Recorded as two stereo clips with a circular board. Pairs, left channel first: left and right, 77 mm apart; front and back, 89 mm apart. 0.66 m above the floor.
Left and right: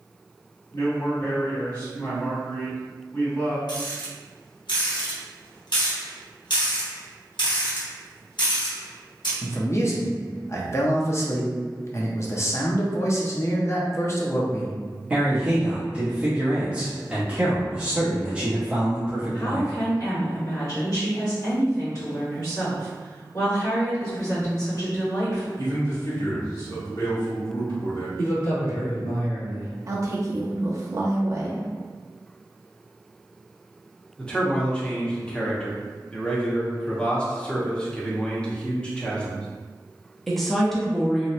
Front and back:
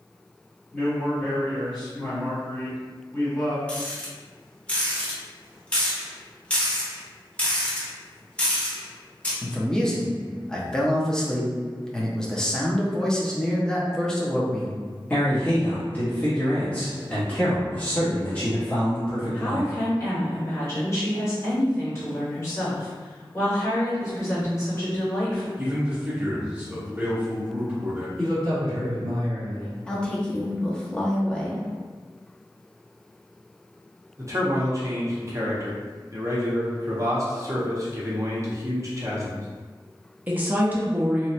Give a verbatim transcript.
No more barriers, my Marguerite. We love. And from musing, I fell off asleep, and it was the sound of voices near that first awoke me. Mary Haydock did figure eights, and Carol was certain that she had found the perfect How life. Can Emma imagine she has anything to learn herself, while Harriet is presenting such a delightful... Even the figures of the baleful group were there. He looked up at her admiringly. I'll take you and we'll fly away. The turmoil changed in character, irregular, crevassed surface giving way to huge chasms. Excited warrior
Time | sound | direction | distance
0.7 | a man speaking | 75° left | 1.5 m
3.7 | a rattle | 75° left | 0.9 m
9.4 | a man speaking | 80° left | 0.6 m
15.1 | a man speaking | 35° right | 0.9 m
19.3 | a woman speaking | 50° left | 1.6 m
25.6 | a man speaking | 110° left | 1.5 m
28.2 | a man speaking | 65° left | 1.3 m
29.9 | a woman speaking | 75° right | 0.7 m
34.2 | a man speaking | 160° left | 0.8 m
40.3 | a woman speaking | 170° left | 0.6 m